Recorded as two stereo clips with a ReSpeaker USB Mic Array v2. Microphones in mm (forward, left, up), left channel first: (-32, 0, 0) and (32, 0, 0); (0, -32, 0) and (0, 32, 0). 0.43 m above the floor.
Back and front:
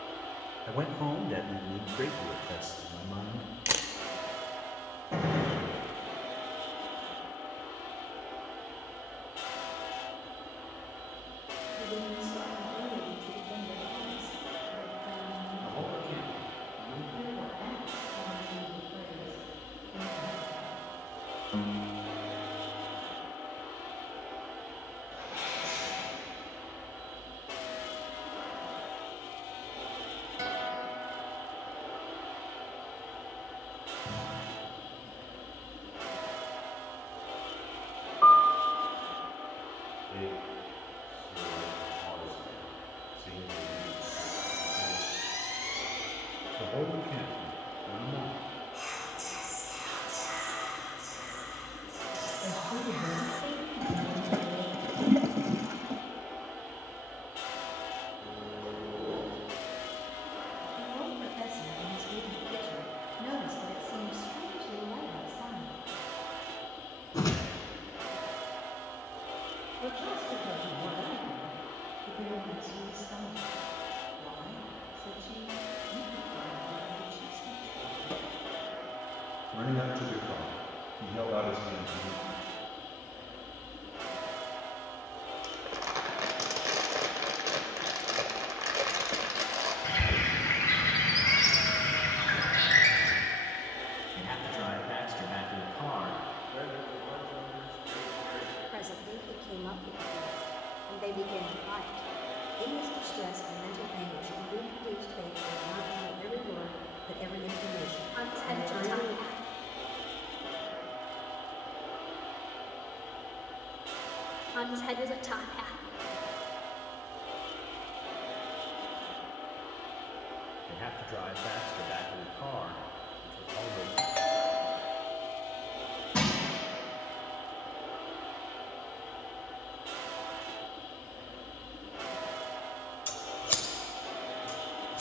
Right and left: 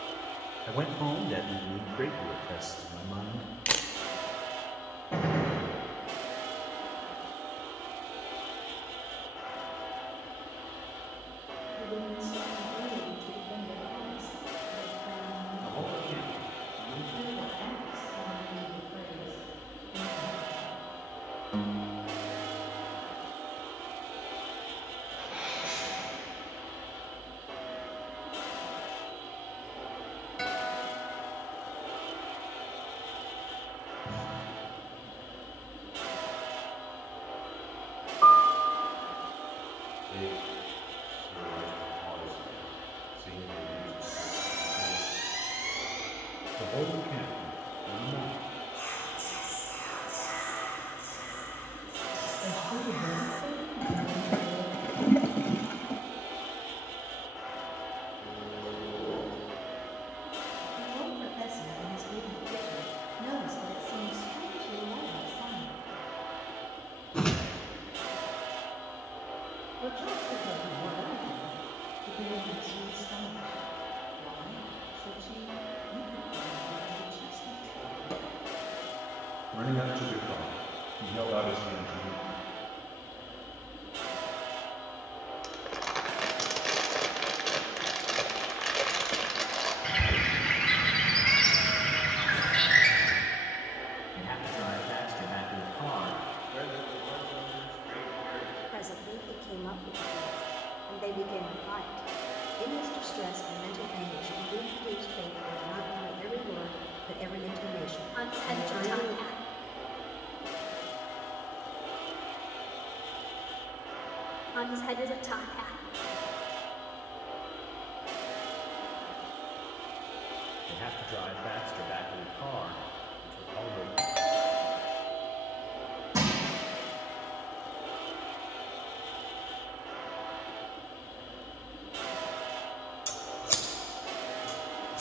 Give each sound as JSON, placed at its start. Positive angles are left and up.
{"t": 0.7, "sound": "a man speaking", "azimuth_deg": -20, "distance_m": 1.5}
{"t": 3.7, "sound": "a camera shutter", "azimuth_deg": -30, "distance_m": 0.6}
{"t": 5.1, "sound": "a gunshot", "azimuth_deg": -40, "distance_m": 5.5}
{"t": 11.8, "sound": "a woman speaking", "azimuth_deg": 75, "distance_m": 6.0}
{"t": 15.6, "sound": "a man speaking", "azimuth_deg": -40, "distance_m": 3.0}
{"t": 17.1, "sound": "a woman speaking", "azimuth_deg": 10, "distance_m": 5.5}
{"t": 21.5, "sound": "a guitar", "azimuth_deg": -175, "distance_m": 0.8}
{"t": 25.1, "sound": "a sneeze", "azimuth_deg": 25, "distance_m": 2.5}
{"t": 30.4, "sound": "a guitar", "azimuth_deg": -10, "distance_m": 1.5}
{"t": 34.0, "sound": "an explosion", "azimuth_deg": 140, "distance_m": 1.2}
{"t": 38.2, "sound": "a piano", "azimuth_deg": -125, "distance_m": 1.9}
{"t": 40.1, "sound": "a man speaking", "azimuth_deg": 130, "distance_m": 4.0}
{"t": 44.0, "sound": "a squeak", "azimuth_deg": 45, "distance_m": 3.0}
{"t": 46.6, "sound": "a man speaking", "azimuth_deg": -55, "distance_m": 1.6}
{"t": 48.7, "sound": "whispering", "azimuth_deg": -85, "distance_m": 1.0}
{"t": 52.4, "sound": "a woman speaking", "azimuth_deg": 50, "distance_m": 1.7}
{"t": 53.8, "sound": "a toilet flushing", "azimuth_deg": -40, "distance_m": 0.5}
{"t": 58.2, "sound": "a microwave", "azimuth_deg": -35, "distance_m": 0.7}
{"t": 60.8, "sound": "a woman speaking", "azimuth_deg": 70, "distance_m": 3.5}
{"t": 67.1, "sound": "a whoosh", "azimuth_deg": -165, "distance_m": 1.5}
{"t": 69.8, "sound": "a woman speaking", "azimuth_deg": 60, "distance_m": 1.9}
{"t": 72.1, "sound": "a woman speaking", "azimuth_deg": 45, "distance_m": 4.0}
{"t": 78.1, "sound": "a pop", "azimuth_deg": -115, "distance_m": 2.5}
{"t": 79.5, "sound": "a man speaking", "azimuth_deg": 30, "distance_m": 2.0}
{"t": 85.4, "sound": "crumpling", "azimuth_deg": -5, "distance_m": 1.0}
{"t": 89.8, "sound": "a bird", "azimuth_deg": -165, "distance_m": 2.5}
{"t": 94.2, "sound": "a man speaking", "azimuth_deg": -105, "distance_m": 3.0}
{"t": 96.5, "sound": "a man speaking", "azimuth_deg": -5, "distance_m": 6.0}
{"t": 98.7, "sound": "a woman speaking", "azimuth_deg": -60, "distance_m": 1.0}
{"t": 102.6, "sound": "a woman speaking", "azimuth_deg": -160, "distance_m": 1.9}
{"t": 108.1, "sound": "a woman speaking", "azimuth_deg": -15, "distance_m": 1.9}
{"t": 114.5, "sound": "a woman speaking", "azimuth_deg": -85, "distance_m": 1.1}
{"t": 120.7, "sound": "a man speaking", "azimuth_deg": -125, "distance_m": 1.7}
{"t": 124.0, "sound": "a doorbell", "azimuth_deg": 130, "distance_m": 1.5}
{"t": 126.1, "sound": "crushing", "azimuth_deg": 105, "distance_m": 5.0}
{"t": 133.1, "sound": "scissors", "azimuth_deg": -130, "distance_m": 1.2}